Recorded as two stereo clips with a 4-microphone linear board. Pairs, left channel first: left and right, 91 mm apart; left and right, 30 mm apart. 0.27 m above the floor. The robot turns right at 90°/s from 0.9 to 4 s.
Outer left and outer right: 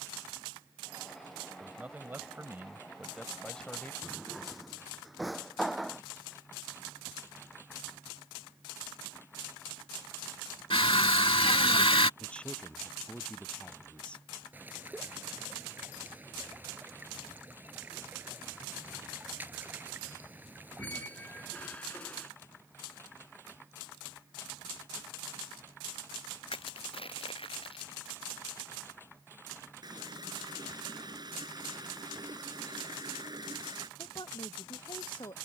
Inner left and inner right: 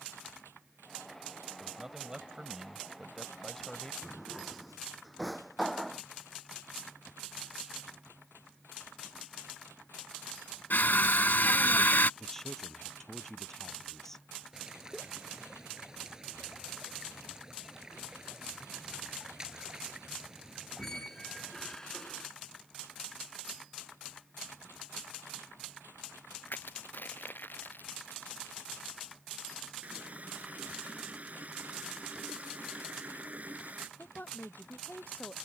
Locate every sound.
1.6 s a man speaking: 10° right (ahead or behind); by 3.9 s 20° left (ahead or behind)
4.0 s a drawer: centre (ahead or behind)
10.7 s crushing: 80° left
12.2 s a woman speaking: 10° left (ahead or behind)
14.5 s a bird: 20° right (ahead or behind)
20.8 s a squeak: 20° left (ahead or behind)
26.5 s crushing: 80° left
29.8 s a running tap: 50° right (ahead or behind)
34.0 s a woman speaking: 55° left (ahead or behind)